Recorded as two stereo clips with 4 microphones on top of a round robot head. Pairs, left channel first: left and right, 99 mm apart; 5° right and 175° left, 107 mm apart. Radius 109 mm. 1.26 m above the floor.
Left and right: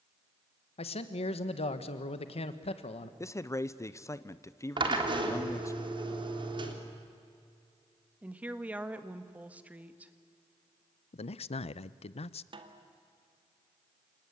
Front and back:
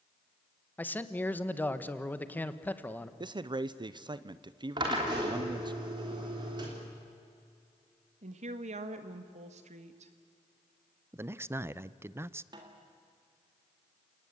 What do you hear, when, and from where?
0.8 s a man speaking: 70° left, 1.4 m
3.2 s a man speaking: 145° left, 0.8 m
4.8 s a drill: 125° right, 3.5 m
8.2 s a woman speaking: 165° right, 1.6 m
11.1 s a man speaking: 110° left, 0.6 m
12.5 s a snare drum: 125° right, 1.9 m